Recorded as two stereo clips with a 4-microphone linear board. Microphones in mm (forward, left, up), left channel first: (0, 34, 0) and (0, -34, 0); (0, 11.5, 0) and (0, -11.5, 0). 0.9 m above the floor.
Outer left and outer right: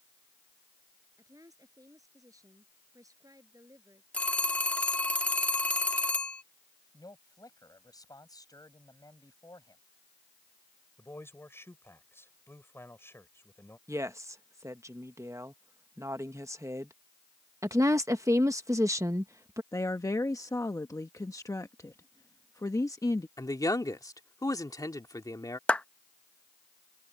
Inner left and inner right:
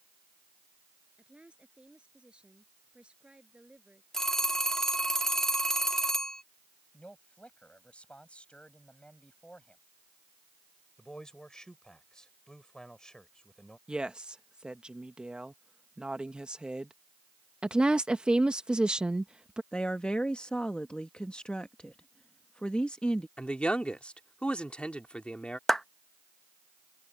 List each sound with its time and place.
1.2 s a woman speaking: 55° right (ahead or behind)
4.1 s a phone ringing: 20° left (ahead or behind)
6.9 s a man speaking: 70° left (ahead or behind)
11.0 s a man speaking: 35° left (ahead or behind)
13.9 s a woman speaking: 50° right (ahead or behind)
17.6 s a woman speaking: 50° right (ahead or behind)
19.7 s a woman speaking: 55° left (ahead or behind)
23.4 s a man speaking: 65° left (ahead or behind)
25.7 s a clap: 15° left (ahead or behind)